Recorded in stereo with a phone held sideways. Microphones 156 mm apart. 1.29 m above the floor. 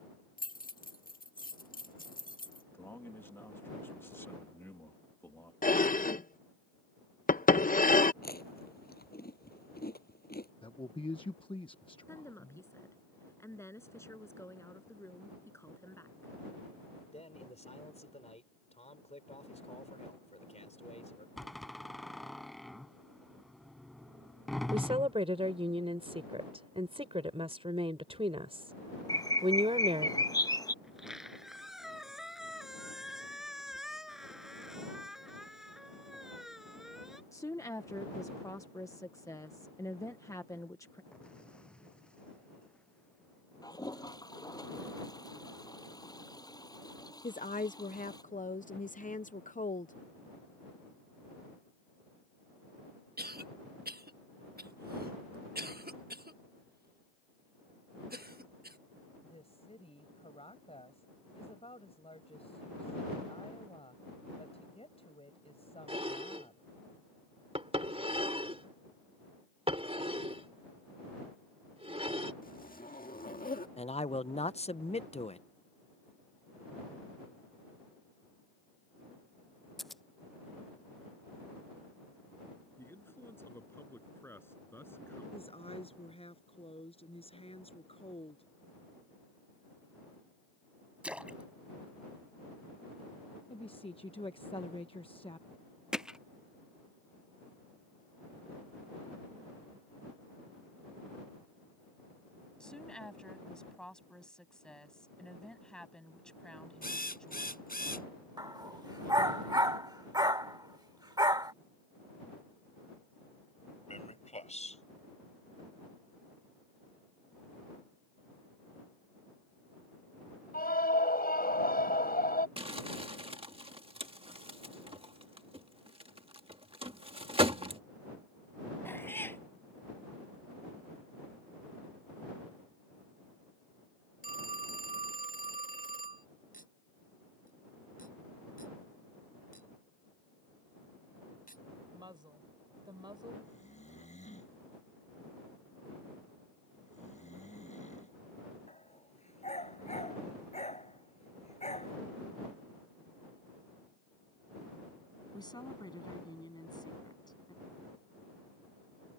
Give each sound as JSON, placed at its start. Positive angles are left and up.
{"t": 0.4, "sound": "keys jangling", "side_deg": 70}
{"t": 2.7, "sound": "a man speaking", "side_deg": 15}
{"t": 5.6, "sound": "dishes clattering", "side_deg": 65}
{"t": 8.2, "sound": "chewing", "side_deg": 80}
{"t": 10.6, "sound": "a man speaking", "side_deg": 35}
{"t": 12.1, "sound": "a woman speaking", "side_deg": 15}
{"t": 17.1, "sound": "a man speaking", "side_deg": 45}
{"t": 21.4, "sound": "a door slam", "side_deg": 0}
{"t": 24.7, "sound": "a woman speaking", "side_deg": -35}
{"t": 29.1, "sound": "a bird", "side_deg": 25}
{"t": 30.8, "sound": "a squeak", "side_deg": -5}
{"t": 37.3, "sound": "a woman speaking", "side_deg": 20}
{"t": 41.1, "sound": "an explosion", "side_deg": 5}
{"t": 43.6, "sound": "a toilet flushing", "side_deg": 25}
{"t": 47.2, "sound": "a woman speaking", "side_deg": 55}
{"t": 53.2, "sound": "a cough", "side_deg": -90}
{"t": 59.2, "sound": "a woman speaking", "side_deg": 40}
{"t": 65.9, "sound": "dishes clattering", "side_deg": -40}
{"t": 72.4, "sound": "a zipper", "side_deg": 65}
{"t": 73.8, "sound": "a man speaking", "side_deg": 45}
{"t": 79.8, "sound": "scissors", "side_deg": 0}
{"t": 82.8, "sound": "a man speaking", "side_deg": 15}
{"t": 85.3, "sound": "a woman speaking", "side_deg": 40}
{"t": 91.0, "sound": "a splash", "side_deg": -5}
{"t": 93.5, "sound": "a woman speaking", "side_deg": 35}
{"t": 95.9, "sound": "hammering", "side_deg": -5}
{"t": 102.6, "sound": "a woman speaking", "side_deg": 5}
{"t": 106.8, "sound": "a drill", "side_deg": 70}
{"t": 108.4, "sound": "a dog barking", "side_deg": -25}
{"t": 113.9, "sound": "a man speaking", "side_deg": 45}
{"t": 120.5, "sound": "a scream", "side_deg": 70}
{"t": 122.6, "sound": "crumpling", "side_deg": -35}
{"t": 128.8, "sound": "a cat meowing", "side_deg": 15}
{"t": 134.2, "sound": "a phone ringing", "side_deg": 65}
{"t": 136.5, "sound": "a clink", "side_deg": 65}
{"t": 141.9, "sound": "a woman speaking", "side_deg": -30}
{"t": 143.4, "sound": "snoring", "side_deg": 50}
{"t": 148.7, "sound": "a dog barking", "side_deg": 45}
{"t": 155.3, "sound": "a woman speaking", "side_deg": 25}